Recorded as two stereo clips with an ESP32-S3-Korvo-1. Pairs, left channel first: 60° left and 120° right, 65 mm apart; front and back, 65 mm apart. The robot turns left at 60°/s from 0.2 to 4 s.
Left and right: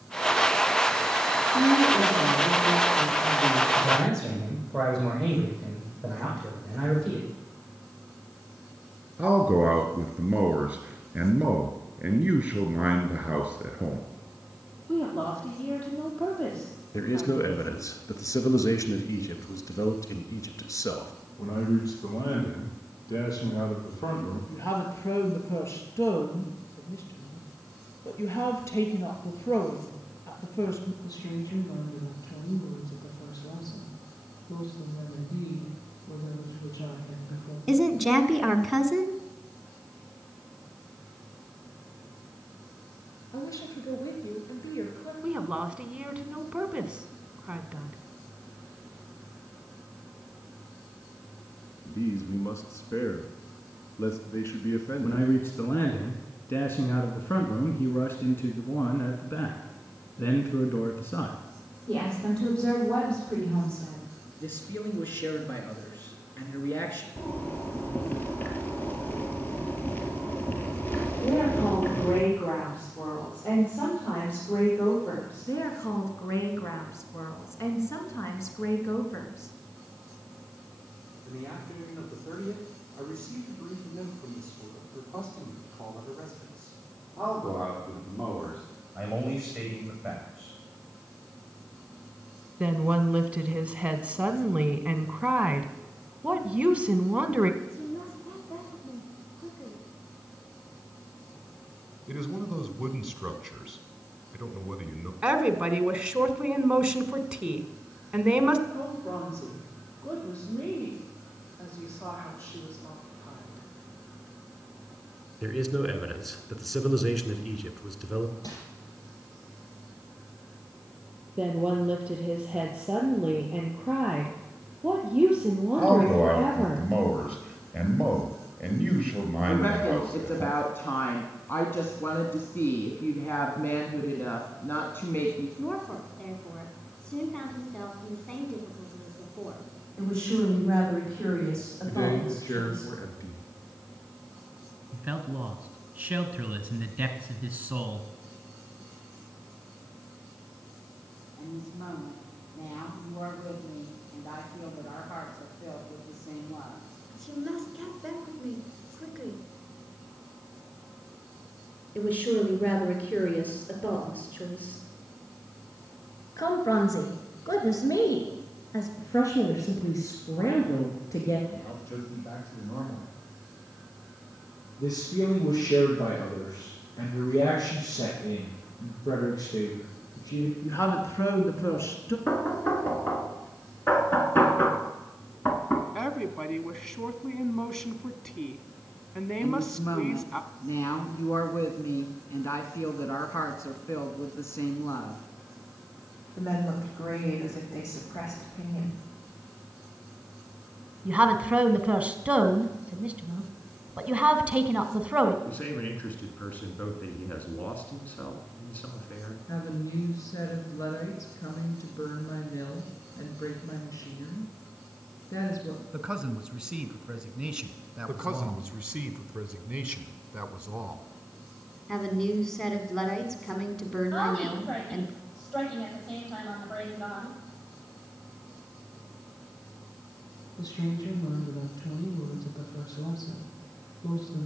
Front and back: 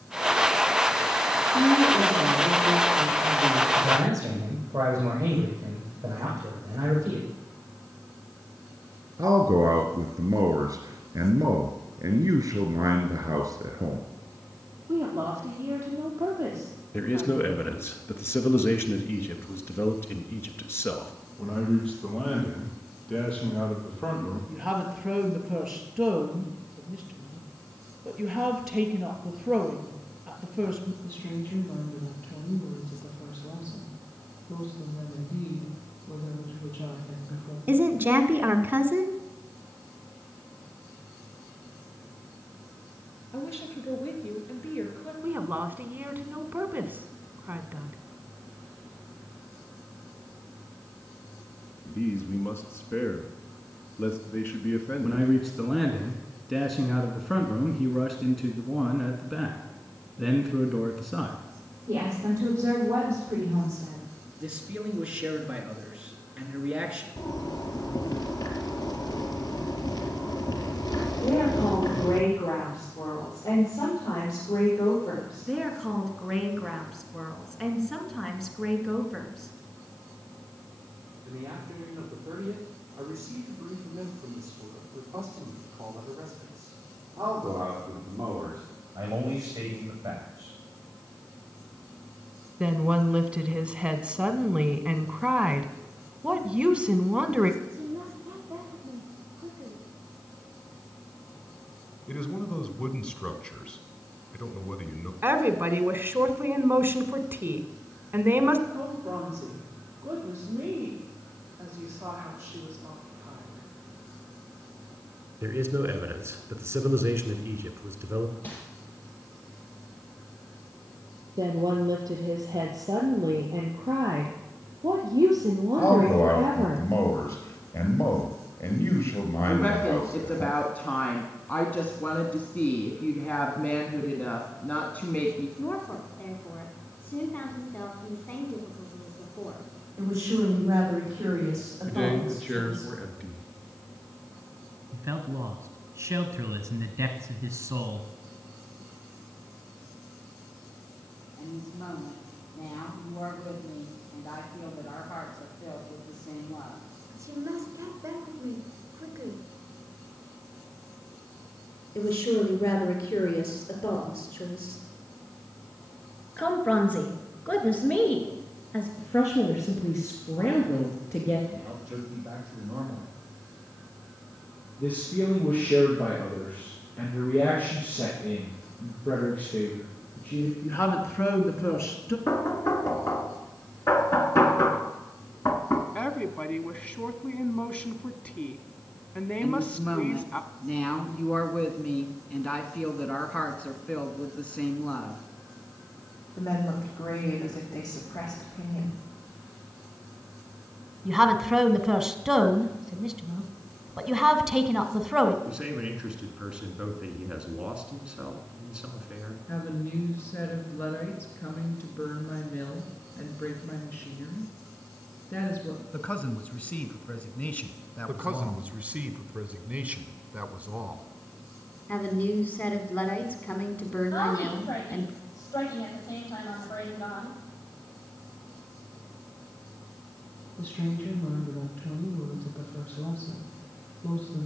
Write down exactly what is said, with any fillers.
And I went on the grandstanding, for I was more angry than I ought to have been. I repeated, I'll go out with the mowers and mow, and you shall mind the house at home. We have lofty here to no purpose. There is no evidence that the civilization of Egypt was developed in Egypt itself. When I reached the landing, dashing out of the front room, you haven't thrown the first stone, said Mister but you have taken up the throwing at the first. The stranger learned the Latin words of the first lesson. Most of them, indeed, were those which I had before. Isn't Jappy our cousin? I wish I could go with you and be your cousin. We have lost a year to no purpose, cried Dot. These we must spare, lest they should be offended. When I reached the landing, dashing out of the front room, he rushed into the one at the back, then through a door at the side. He asked them to observe Webb's pre-homestead. This feeling was shared by others, and the reaction. They are called gray ground squirrels, and sometimes gray gophers. They are called gray ground squirrels, and sometimes gray gophers. In the afternoon of the thirtieth, I received a brief note from the school requesting me to call at a residence. I'll go out with the mowers. I'm only stating the facts. Then one lifted his head suddenly and cried, What use in wandering? It is one of those wooden structures. I don't know whether you know. Everybody was shortly in motion for tea, and they must go Bronzy. Goodness me! As you saw how she was occupied. There is no evidence that the civilization of Egypt was developed. Then one lifted his head suddenly and cried, What use in wandering forever? I'll go out with the mowers and mow, and you shall mind the house. It's about time. I just wanted to see if you'd have manhood enough not to make me. Norfolk, therefore, soon found himself in the same difficulty as before. It was surely rather curious. Today the chairs were empty. He felt lost, shelterless in the depths of his soul. In this moment, now you are with me, and I feel that our hearts are filled with the same love. But you must get back with me, quickly. It was surely rather a curious, a thoughtless choice. Come, Bronzy. Goodness me! As the freshmen are simply scrambling to get now, jerking back to the normal. This feeling was shared by others, and the reaction set in in Frederick's favor. But you, you haven't thrown the first stone. Everybody was shortly in motion for tea, and they in must squeeze moment, up. Now you are with me, and I feel that our hearts are filled with the same love. The men looked grave as if they suppressed opinion. You haven't thrown the first stone, said Mister Moe, but you have taken up the throwing. The same interested person both that he has lost himself in some affair. Have a new set of Luddites coming to burn my mill and break my machinery? That is what... The cousin was received with resignation. That the was cousin all. was received with resignation. That was all. Have a new set of Luddites coming to burn my mill and... striking at the same time on the brazen dawn. The stranger learned about twenty words of the first lesson. Most of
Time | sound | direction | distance
1.5 | a woman speaking | 80° right | 8 m
3.8 | a man speaking | 160° left | 7 m
9.2 | a man speaking | 170° left | 3 m
14.9 | a woman speaking | 130° left | 5 m
16.9 | a man speaking | 45° left | 1.9 m
21.4 | a man speaking | 75° left | 5 m
24.5 | a woman speaking | 100° left | 3 m
31.0 | a woman speaking | 55° left | 5 m
37.7 | a woman speaking | 155° left | 1.4 m
43.3 | a woman speaking | 45° left | 3 m
45.2 | a woman speaking | 175° right | 1.2 m
51.9 | a man speaking | 40° left | 1.6 m
55.0 | a man speaking | 90° left | 1.5 m
61.9 | a woman speaking | 135° left | 8 m
64.4 | a man speaking | 110° left | 2.5 m
67.2 | a zipper | straight ahead | 1.6 m
71.2 | a woman speaking | straight ahead | 6 m
75.5 | a woman speaking | 85° left | 2.5 m
81.2 | a man speaking | 135° left | 7.5 m
87.2 | a man speaking | 135° left | 4 m
89.0 | a man speaking | 150° left | 8 m
92.6 | a woman speaking | 140° right | 1.1 m
97.6 | a woman speaking | 120° left | 9 m
102.1 | a man speaking | 40° right | 1.5 m
105.2 | a woman speaking | straight behind | 1.3 m
108.7 | a woman speaking | 125° left | 8 m
115.4 | a man speaking | 150° left | 2.0 m
118.4 | crumpling | 60° left | 4.5 m
121.4 | a woman speaking | 170° left | 5 m
125.8 | a man speaking | 15° right | 3 m
129.4 | a woman speaking | 45° left | 1.8 m
135.6 | a woman speaking | straight ahead | 1.7 m
140.0 | a woman speaking | 135° left | 8.5 m
141.9 | a man speaking | 80° left | 3 m
144.9 | a man speaking | straight behind | 1.6 m
151.4 | a woman speaking | 25° left | 8 m
157.1 | a woman speaking | 150° left | 3 m
161.9 | a woman speaking | 5° right | 3.5 m
166.4 | a woman speaking | 65° left | 3 m
169.0 | a woman speaking | 35° left | 3 m
171.5 | a man speaking | 115° left | 5 m
174.8 | a man speaking | 60° left | 4.5 m
180.6 | a woman speaking | 30° left | 2.5 m
182.3 | knocking | 10° left | 1.4 m
185.9 | a woman speaking | 10° right | 1.0 m
189.4 | a woman speaking | 60° left | 1.8 m
196.4 | a woman speaking | 20° left | 8 m
201.1 | a woman speaking | 110° right | 1.1 m
205.4 | a man speaking | 110° left | 1.6 m
209.5 | a woman speaking | 50° left | 3 m
215.9 | a man speaking | 50° right | 1.3 m
218.1 | a man speaking | 155° right | 1.1 m
221.9 | a woman speaking | 15° right | 1.5 m
224.1 | a woman speaking | 10° right | 7 m
230.6 | a woman speaking | 65° left | 5.5 m